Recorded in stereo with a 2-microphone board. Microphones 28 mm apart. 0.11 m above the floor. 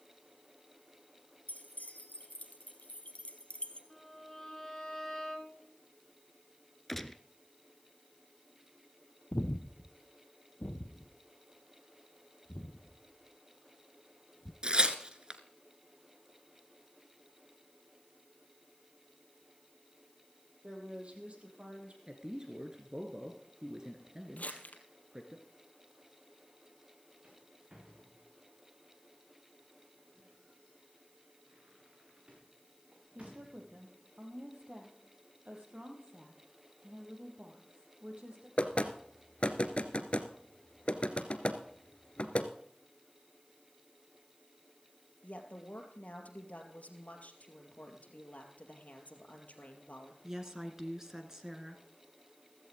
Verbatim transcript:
There was Mister Farnes. At these words, Bobo, who was in attendance, pricked up. He took with him only a staff, a strong sack, and a little box, which is the... Yet the work now to be done was much too important to be left to the hands of untrained volunteers. Yes, I do, said Sarah.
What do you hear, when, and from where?
1.5 s keys jangling: 70° left (ahead or behind), 3 m; by 3.8 s 40° left (ahead or behind), 1.7 m
3.9 s a violin: 5° left (ahead or behind), 2.5 m
6.9 s a gunshot: 5° left (ahead or behind), 0.5 m
9.3 s breathing: 60° left (ahead or behind), 0.9 m
14.6 s tearing paper: 35° right (ahead or behind), 1.2 m
20.6 s a woman speaking: 40° right (ahead or behind), 4 m
22.1 s a man speaking: 25° right (ahead or behind), 1.5 m
24.4 s crumpling: 65° left (ahead or behind), 1.7 m
27.2 s a rattle: 35° right (ahead or behind), 4 m
33.1 s a woman speaking: 55° right (ahead or behind), 3.5 m
38.6 s knocking: 45° left (ahead or behind), 1.1 m
45.2 s a woman speaking: 60° left (ahead or behind), 2.5 m
50.2 s a woman speaking: 20° right (ahead or behind), 1.6 m